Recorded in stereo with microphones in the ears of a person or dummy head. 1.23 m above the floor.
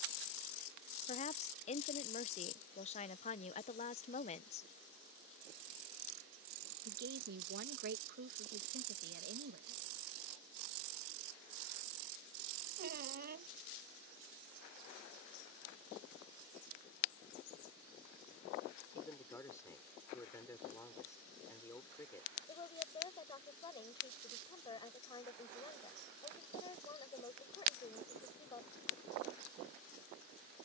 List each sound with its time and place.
1.1 s a woman speaking: 30° left (ahead or behind)
6.8 s a woman speaking: 55° right (ahead or behind)
12.8 s a squeak: 60° right (ahead or behind)
18.9 s a man speaking: 15° left (ahead or behind)
22.5 s a woman speaking: 25° left (ahead or behind)